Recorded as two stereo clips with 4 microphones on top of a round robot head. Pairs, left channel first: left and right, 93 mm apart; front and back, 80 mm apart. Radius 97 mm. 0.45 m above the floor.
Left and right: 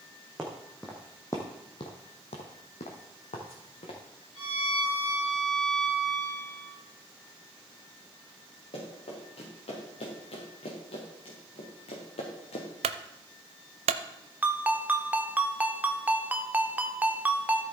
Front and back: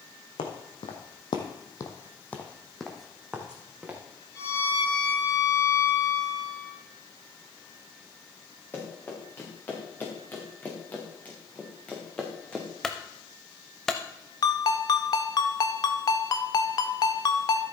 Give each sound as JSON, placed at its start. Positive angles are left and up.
{"t": 0.4, "sound": "footsteps", "azimuth_deg": -5, "distance_m": 2.5}
{"t": 4.3, "sound": "a violin", "azimuth_deg": 45, "distance_m": 4.5}
{"t": 8.7, "sound": "running footsteps", "azimuth_deg": 60, "distance_m": 5.0}
{"t": 12.8, "sound": "a clunk", "azimuth_deg": -90, "distance_m": 0.5}
{"t": 14.4, "sound": "a ringtone", "azimuth_deg": -20, "distance_m": 1.0}